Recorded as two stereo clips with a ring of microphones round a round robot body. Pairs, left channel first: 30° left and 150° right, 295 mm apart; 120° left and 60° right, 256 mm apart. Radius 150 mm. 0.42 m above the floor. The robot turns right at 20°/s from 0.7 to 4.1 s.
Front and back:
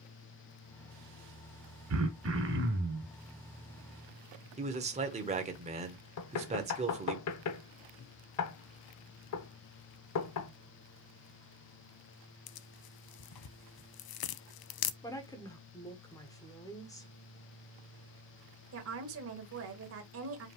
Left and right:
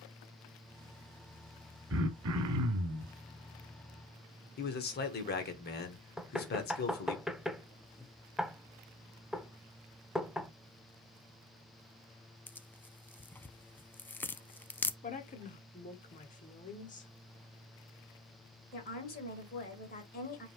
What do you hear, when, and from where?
1.9 s throat clearing: 110° right, 1.0 m; by 3.1 s 85° right, 1.0 m
4.6 s a man speaking: 150° left, 1.1 m
6.2 s knocking: 25° left, 0.6 m
12.5 s tearing paper: 35° left, 0.5 m
15.0 s a woman speaking: 100° left, 1.1 m
18.7 s a woman speaking: 175° left, 1.4 m